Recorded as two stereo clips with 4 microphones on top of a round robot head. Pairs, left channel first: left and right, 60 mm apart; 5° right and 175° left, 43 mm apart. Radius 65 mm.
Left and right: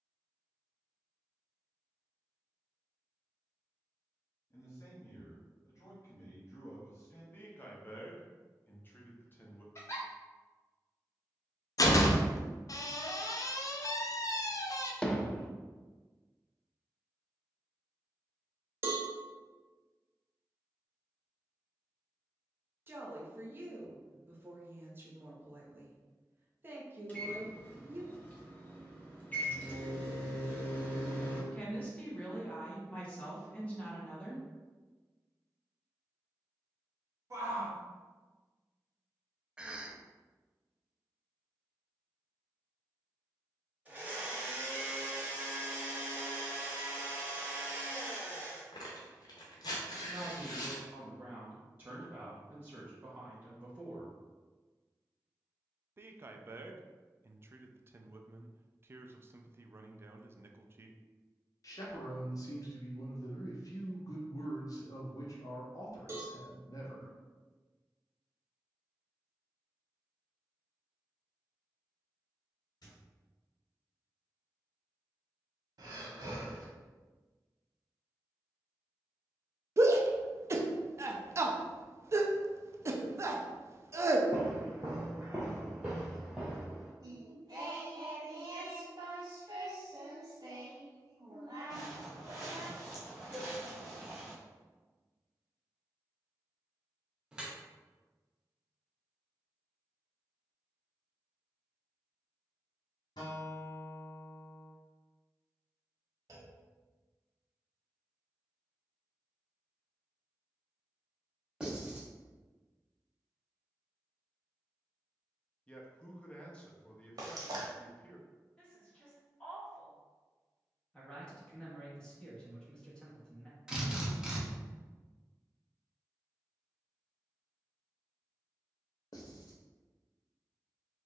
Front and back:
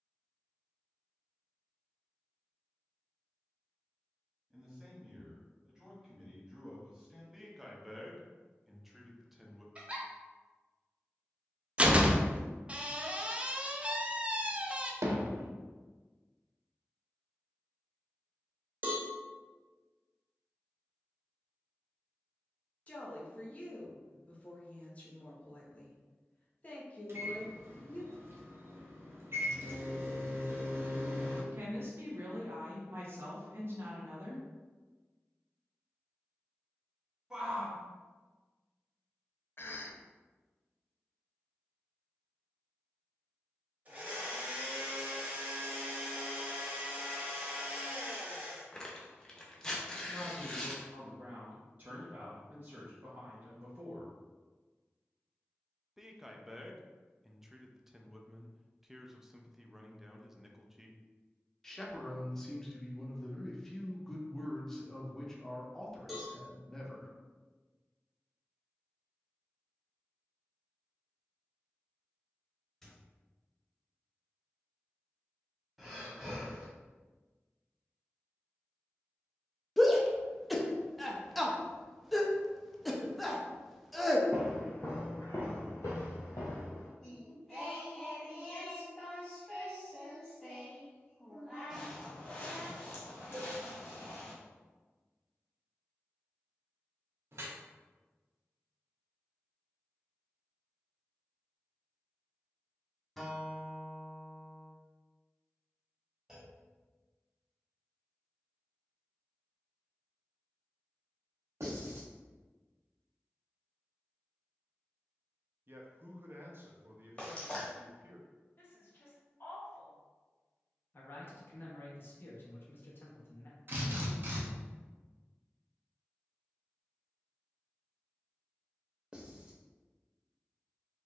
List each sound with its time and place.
4.5 s a man speaking: 100° left, 1.4 m
7.3 s a man speaking: 90° left, 1.0 m
9.8 s a giggle: 120° left, 0.5 m
11.8 s a door slam: 110° left, 0.5 m
15.0 s hammering: 165° left, 0.5 m
18.8 s a cowbell: 140° right, 0.8 m
22.9 s a woman speaking: 50° right, 1.0 m
27.1 s a microwave: 155° left, 1.2 m
31.5 s a woman speaking: 160° left, 1.4 m
37.3 s a shout: 110° right, 1.5 m
39.6 s a cough: 15° right, 0.6 m
43.9 s a blender: 145° right, 1.5 m
48.7 s tearing paper: 65° left, 0.6 m
50.1 s a woman speaking: 145° right, 1.0 m
56.0 s a man speaking: 110° right, 0.5 m
61.6 s a man speaking: 70° left, 1.1 m
66.1 s a cowbell: 100° right, 1.3 m
72.8 s a squeak: 75° left, 1.3 m
75.8 s breathing: 100° right, 1.3 m
79.8 s a shout: 100° right, 0.6 m
84.3 s footsteps: 125° right, 0.8 m; by 86.9 s 5° right, 1.9 m
87.0 s singing: 90° right, 0.7 m
91.7 s footsteps: 70° left, 0.9 m; by 94.3 s 20° left, 1.9 m
93.3 s a cowbell: 175° right, 1.3 m
97.3 s dripping: 165° right, 0.9 m
103.2 s a guitar: 75° left, 1.2 m
106.3 s a clunk: 110° right, 1.3 m
111.6 s writing: 165° right, 1.5 m
115.7 s a man speaking: 160° left, 0.7 m
117.2 s frying: 75° right, 1.0 m
118.6 s a woman speaking: 20° left, 1.8 m
120.9 s a man speaking: 20° left, 1.0 m
123.7 s a drill: 165° right, 1.2 m
129.1 s writing: 105° left, 0.7 m